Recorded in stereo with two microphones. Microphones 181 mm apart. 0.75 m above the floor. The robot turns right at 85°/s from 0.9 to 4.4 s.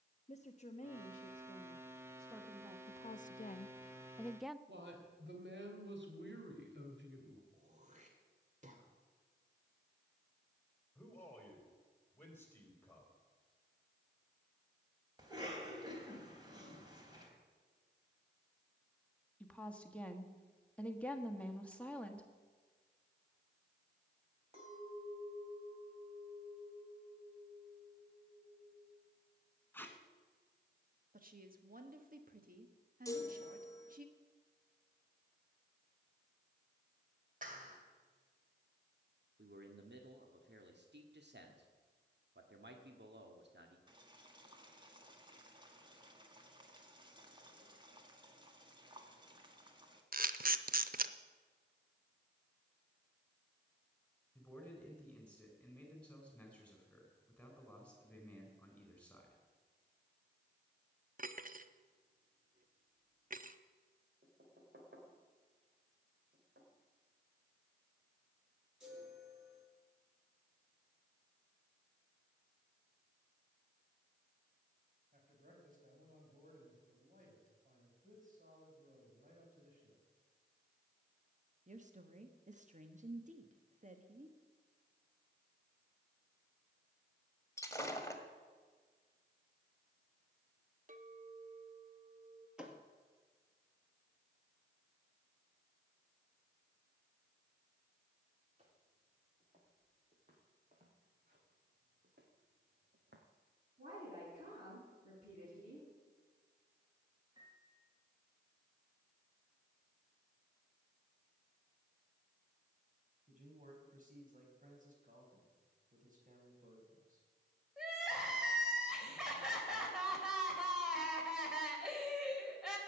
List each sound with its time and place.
0.3 s a woman speaking: 60° left, 0.8 m; by 2.8 s 140° right, 0.8 m
2.9 s a woman speaking: 50° left, 0.6 m; by 4.6 s straight behind, 0.6 m
4.7 s a woman speaking: 80° right, 3 m
7.5 s throat clearing: 40° right (ahead or behind), 2 m
10.9 s a man speaking: 10° left (ahead or behind), 3.5 m
15.2 s a cough: 25° right (ahead or behind), 4 m
19.4 s a woman speaking: 5° left (ahead or behind), 1.4 m
24.5 s a clink: 30° right (ahead or behind), 4 m
29.7 s tape being pulled: 10° left (ahead or behind), 1.4 m
31.1 s a woman speaking: 50° right (ahead or behind), 1.4 m
33.0 s a chime: 15° left (ahead or behind), 1.1 m
37.4 s a clap: 45° right (ahead or behind), 2.5 m
39.4 s a man speaking: 70° right (ahead or behind), 1.5 m
43.9 s boiling: 25° right (ahead or behind), 1.6 m
50.1 s a camera shutter: 50° right (ahead or behind), 0.7 m
54.4 s a man speaking: 5° left (ahead or behind), 3.5 m
61.2 s cutlery clinking: 50° right (ahead or behind), 0.7 m
64.2 s knocking: 70° right (ahead or behind), 3 m
68.8 s a chime: 5° right (ahead or behind), 5.5 m
75.1 s a man speaking: 45° right (ahead or behind), 5.5 m
81.7 s a woman speaking: 40° right (ahead or behind), 1.2 m
87.6 s breaking glass: 15° left (ahead or behind), 1.6 m
90.9 s a clink: 45° right (ahead or behind), 0.8 m
92.6 s a thud: 5° right (ahead or behind), 1.8 m
98.6 s footsteps: 35° right (ahead or behind), 5 m; by 103.3 s 65° right (ahead or behind), 2.5 m
103.8 s a woman speaking: 45° right (ahead or behind), 6 m
107.3 s a piano: 25° right (ahead or behind), 4 m
113.3 s a man speaking: 45° right (ahead or behind), 4 m
117.8 s crying: 5° right (ahead or behind), 3 m